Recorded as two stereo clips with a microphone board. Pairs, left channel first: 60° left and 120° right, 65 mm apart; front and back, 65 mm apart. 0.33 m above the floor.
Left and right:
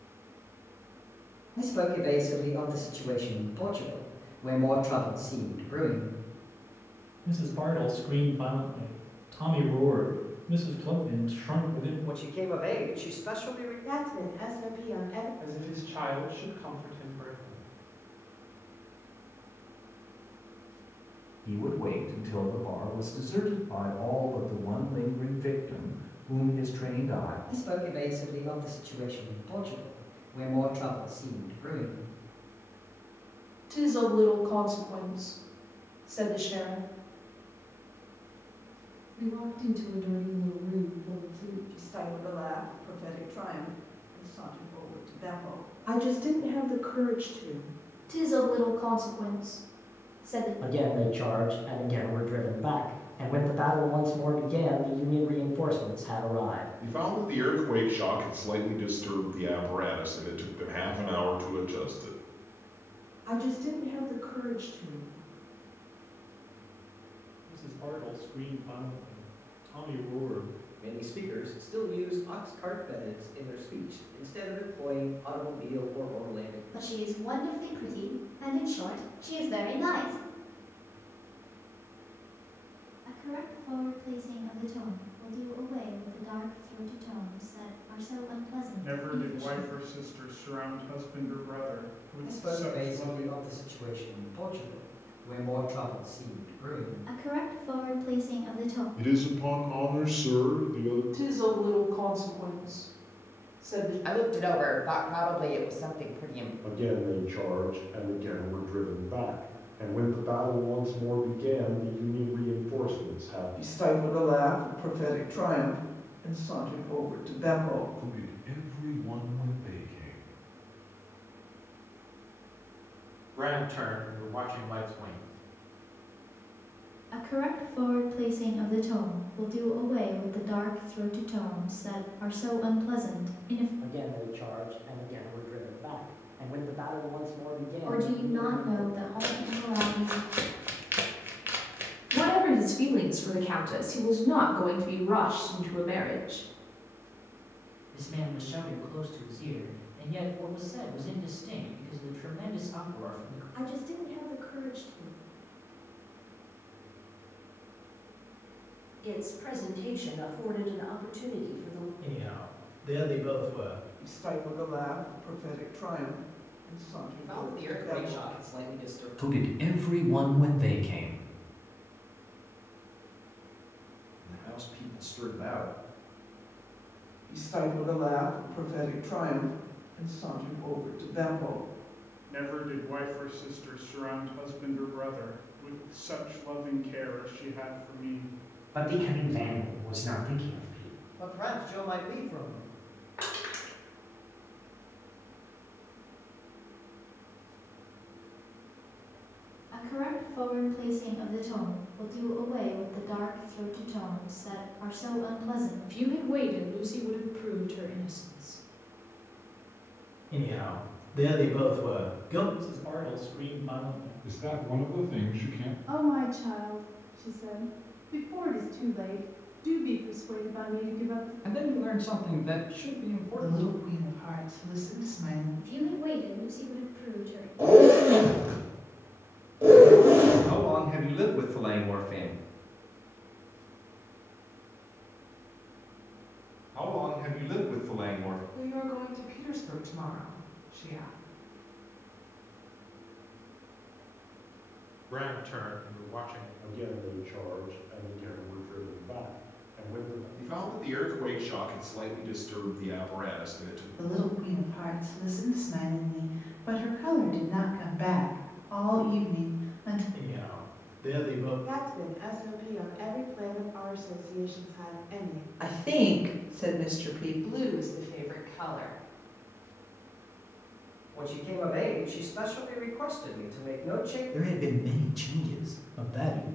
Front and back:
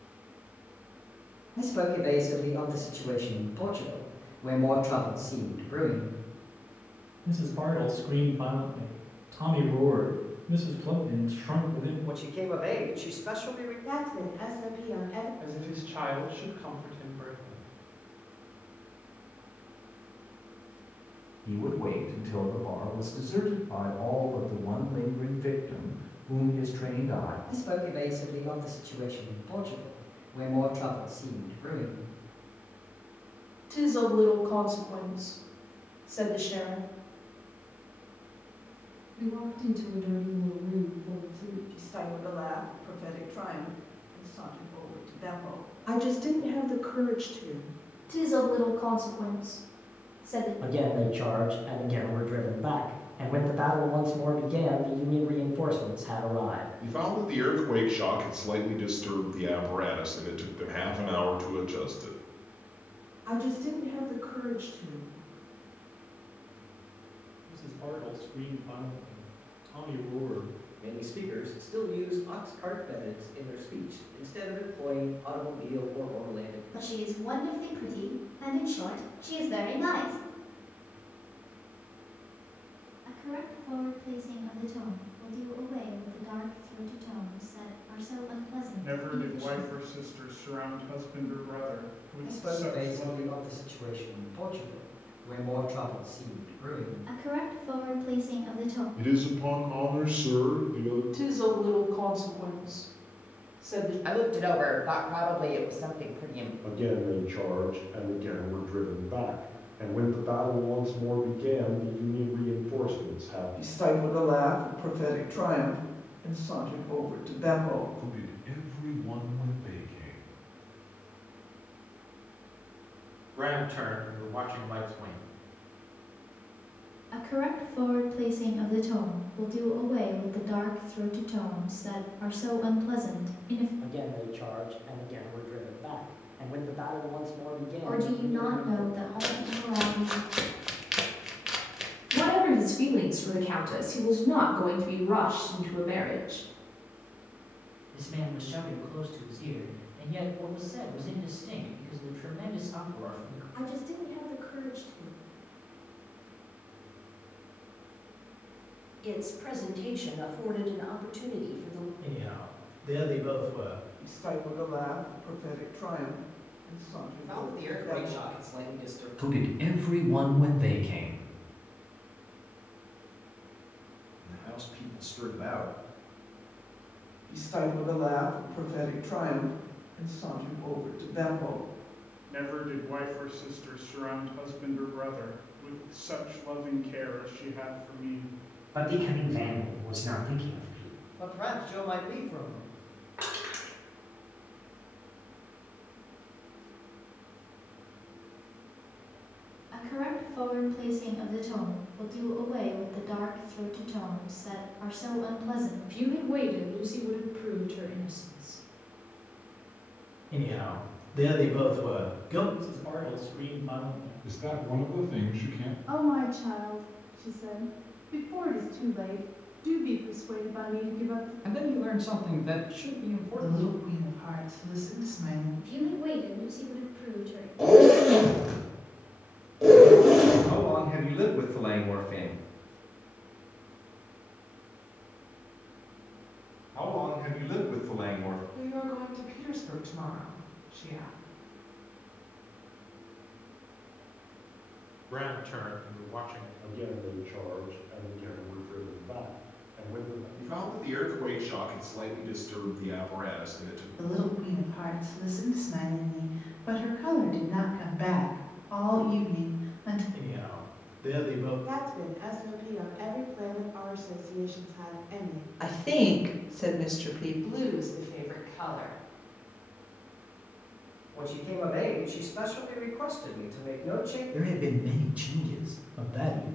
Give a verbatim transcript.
I spoke evasively of the situation in Portugal, where more trouble seemed brewing. Missus Bartle screamed violently. Tommy roared. Missus Cloten shrunk within. When she came of age, she specially... Re- That's been S O P on every... As if his child should comfort him for a thing. He would wait until the bar was deserted by all but the one lingering victim whom his trained eye... I spoke evasively of the situation in Portugal, where more trouble seemed brewing. "'Tis of little consequence," said the sheriff. We walked into a dirty little room full of food. She stifled a laugh of prophetic triumph and sauntered over to Beppo. "I just didn't have the courage to." "'Tis of little consequence," said the... Again they charged, and again were driven back. And when the battle once more began, the Union reinforcements had arrived. We found that the earthquake shock had slightly disturbed the apparatus, and it took them half an hour to adjust it. "I just didn't have the courage to." Missus Bartle screamed violently. Tommy roared. Many speakers still use ox cart methods in their speech instead of employing automobile or overlanding. "But she is wonderfully pretty, and in short, she is very nice." A correct forward placing of the tone will do away with the dark-throated tones that are so unpleasant. Never did wife or sister surround husband or brother with such loving... of the situation in Portugal, where more trouble seemed brewing. A correct forward placing of the tone. "It is upon honor, sir, the... 'Tis of little consequence," said the... I looked it over, thought probably it was something pretty important. Again they charged, and again were driven back. And when the battle once more began, the Union reinforcements had... He stifled a laugh of prophetic triumph and sauntered over to Beppo. "Who did everyone when they came." Graham turned and were watching lights wane. A correct forward placing of the tone will do away with the dark-throated tones that are so unpleasant. In again they charged, and again were driven back. And when the battle once more began... Or do you not know that home and morality... Whatever his feelings for the Countess, he was not going to be rushed into a marriage. This man was shouting close to his ear, and yet what was said was indistinct because of the tremendous uproar from the... I just didn't have the courage to... Its presentation afforded an opportunity for the... Anyhow, there they both were. He stifled a laugh of prophetic triumph and sauntered over to the earthquake shock had slightly disturbed... Who did everyone when they came. The house people stirred about. He stifled a laugh of prophetic triumph and sauntered over to Beppo. Never did wife or sister surround husband or brother with such loving care as she had for me. But the cunning vandal was not thinking of Pete. But perhaps Joe might leave for a moment. A correct forward placing of the tone will do away with the dark-throated tones that are so unpleasant. If you had waited, Lucy would have proved her innocence. Anyhow, there they both were. Go. Missus Bartle screamed violently. "Is that one of the things you can't..." "Oh, my child," she said, "before it is too late, do be persuaded by me to give up..." And then he learned something that should be important. "The little Queen of Hearts, listen, Miss Manning." If you had waited, Lucy would have proved her... How long have you lived with the Langmore family? How long have you lived with the Langmore? "We are going to Petersburg tomorrow," she added. Graham turned and were watching. Again they charged, and again were driven back. And when the... We found that the earthquake shock had slightly disturbed the apparatus, and it took... The little Queen of Hearts listened smilingly, but her color did not come back all evening until... Anyhow, there they both... That's been S O P on every play with our associations had any... "I think," said Mister P. "blue is the favorite color." When she came of age, she specially requested me to make no change. There had been many changes, but that evening...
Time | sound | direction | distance
1.6 | a man speaking | 30° left | 2.0 m
7.2 | a man speaking | 155° right | 1.6 m
12.0 | a man speaking | 110° left | 0.8 m
13.8 | a woman speaking | 25° left | 1.2 m
15.4 | a woman speaking | 135° right | 1.0 m
21.4 | a man speaking | 20° left | 2.0 m
27.5 | a man speaking | straight ahead | 1.9 m
33.7 | a woman speaking | 30° right | 1.7 m
39.2 | a woman speaking | 145° right | 1.6 m
41.7 | a woman speaking | 45° right | 1.2 m
45.9 | a woman speaking | 80° right | 1.0 m
48.1 | a woman speaking | straight ahead | 1.3 m
50.6 | a man speaking | 125° left | 1.1 m
56.8 | a man speaking | 115° right | 0.9 m
63.2 | a woman speaking | 140° right | 1.7 m
67.5 | a man speaking | 70° right | 1.5 m
70.8 | a man speaking | 160° right | 1.2 m
76.7 | a woman speaking | 35° left | 1.7 m
83.0 | a woman speaking | 140° right | 1.6 m
88.8 | a man speaking | 160° right | 1.7 m
92.2 | a man speaking | 45° left | 1.5 m
97.1 | a woman speaking | 165° left | 1.0 m
99.0 | a man speaking | 160° left | 0.8 m
101.1 | a woman speaking | 110° right | 1.2 m
104.0 | a woman speaking | 130° left | 1.0 m
106.6 | a man speaking | 145° right | 0.9 m
113.6 | a woman speaking | 10° left | 1.8 m
118.0 | a man speaking | 65° right | 1.1 m
123.4 | a man speaking | 135° right | 1.6 m
127.1 | a woman speaking | 15° left | 1.4 m
133.8 | a man speaking | 90° right | 1.1 m
137.8 | a woman speaking | 65° right | 1.7 m
139.2 | crumpling | 105° right | 0.6 m
142.1 | a woman speaking | 5° right | 1.8 m
147.9 | a man speaking | 155° left | 1.5 m
153.5 | a woman speaking | 15° right | 1.8 m
159.0 | a woman speaking | 70° left | 1.0 m
162.0 | a man speaking | 175° left | 1.9 m
164.0 | a woman speaking | 30° right | 1.2 m
167.2 | a man speaking | 165° right | 1.4 m
169.2 | a man speaking | 150° left | 1.0 m
174.2 | a man speaking | 55° right | 1.5 m
177.3 | a woman speaking | 15° left | 2.0 m
182.3 | a man speaking | 145° right | 0.8 m
188.7 | a man speaking | straight behind | 1.3 m
191.2 | a man speaking | 50° left | 1.1 m
193.2 | crushing | 150° right | 1.8 m
199.7 | a woman speaking | 60° left | 1.3 m
205.8 | a woman speaking | straight behind | 1.1 m
210.3 | a man speaking | 50° left | 1.6 m
212.5 | a man speaking | 25° right | 1.9 m
214.2 | a man speaking | 90° right | 1.3 m
215.9 | a woman speaking | 150° right | 1.7 m
221.4 | a man speaking | 110° left | 1.0 m
223.4 | a woman speaking | 165° left | 1.4 m
225.6 | a woman speaking | 115° right | 1.7 m
227.6 | a zipper | 95° right | 0.9 m
230.5 | a man speaking | 35° right | 1.2 m
236.7 | a man speaking | 30° right | 1.6 m
238.5 | a woman speaking | 40° left | 1.4 m
245.1 | a man speaking | 25° left | 0.9 m
246.6 | a man speaking | 170° left | 1.5 m
250.4 | a man speaking | 165° left | 1.6 m
254.0 | a woman speaking | 30° left | 1.3 m
260.1 | a man speaking | 155° right | 1.0 m
261.6 | a woman speaking | 170° right | 1.1 m
265.6 | a woman speaking | 75° right | 0.9 m
267.4 | a woman speaking | 20° left | 2.0 m
271.1 | a man speaking | 15° left | 2.0 m
274.3 | a man speaking | 150° left | 1.0 m